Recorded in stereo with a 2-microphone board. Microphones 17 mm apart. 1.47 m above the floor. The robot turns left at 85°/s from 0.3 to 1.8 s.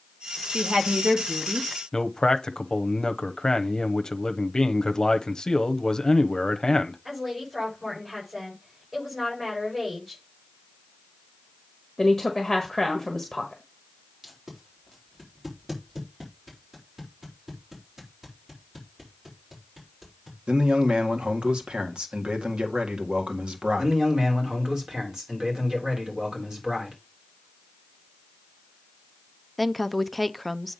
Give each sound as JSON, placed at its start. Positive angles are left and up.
{"t": 0.5, "sound": "a woman speaking", "azimuth_deg": -40, "distance_m": 1.7}
{"t": 1.9, "sound": "a man speaking", "side_deg": 40, "distance_m": 1.0}
{"t": 7.0, "sound": "a woman speaking", "side_deg": -20, "distance_m": 6.0}
{"t": 12.0, "sound": "a woman speaking", "side_deg": 15, "distance_m": 1.4}
{"t": 14.2, "sound": "tape being pulled", "side_deg": -25, "distance_m": 4.0}
{"t": 20.5, "sound": "a man speaking", "side_deg": -85, "distance_m": 1.6}
{"t": 23.8, "sound": "a man speaking", "side_deg": -35, "distance_m": 3.5}
{"t": 29.6, "sound": "a woman speaking", "side_deg": 5, "distance_m": 0.5}